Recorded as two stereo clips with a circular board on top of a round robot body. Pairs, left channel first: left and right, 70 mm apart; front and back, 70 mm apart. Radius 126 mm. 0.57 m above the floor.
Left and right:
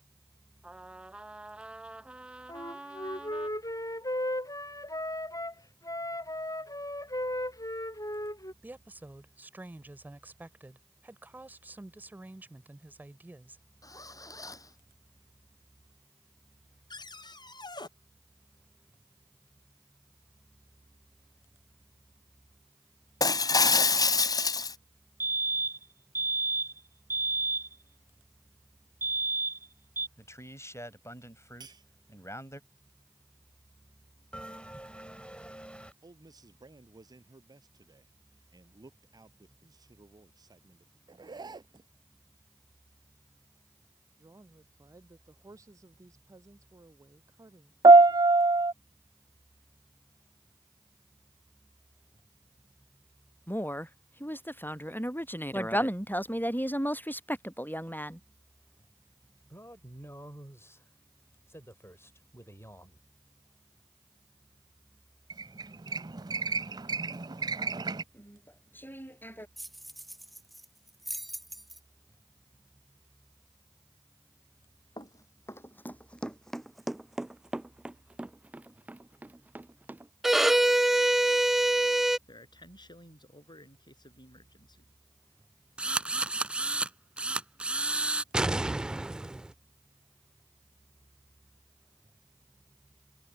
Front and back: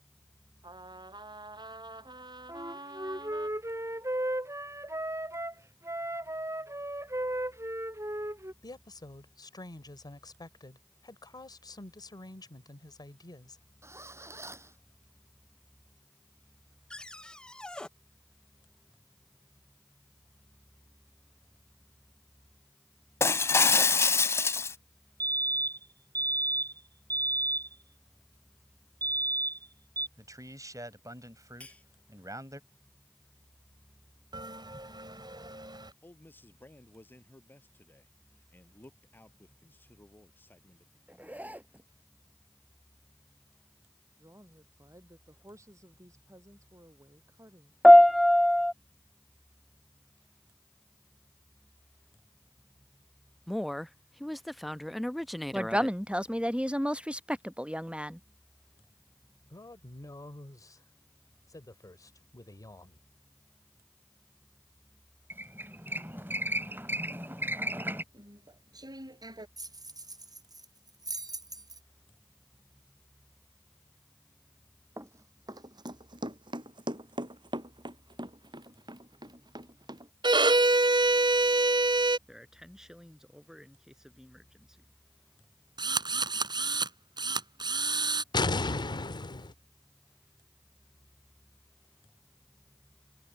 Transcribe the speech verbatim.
The episode, strange as unexpected, had caused some disarrangement in his ideas. The trees shed abundant fruit, and round their... Old Missus Brand was in her best today, and looked out with considerable excitement at the John replied that the horses of these peasants were away carting. More, he was the founder and originator Lord of Drummond it. tells me that he is a most respectable young man. God knows, said the first, with a yawn. Chewing at the... There are ten shillings over in case of emergency.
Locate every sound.
0.6 s a trumpet: 165° right
2.5 s a flute: 130° left
8.6 s a woman speaking: 25° right
13.8 s a zipper: 125° left
16.9 s a cupboard door: 75° left
23.2 s breaking glass: 55° left
25.2 s a fire alarm: 150° right
30.2 s a man speaking: 140° left
31.6 s cutlery clinking: 75° right
34.3 s a bell: 165° left
36.0 s a man speaking: 65° right
41.1 s a zipper: 110° right
44.2 s a woman speaking: 135° right
47.8 s a piano: 90° right
53.5 s a woman speaking: 90° left
55.5 s a woman speaking: 120° left
59.5 s a man speaking: 35° left
65.3 s a squeak: 120° right
68.1 s chewing: 150° left
69.6 s keys jangling: straight behind
75.0 s running footsteps: 120° left; by 80.1 s 155° right
80.2 s a violin: straight behind
82.3 s a man speaking: 95° left
85.8 s a drill: 165° right
88.3 s an explosion: 10° right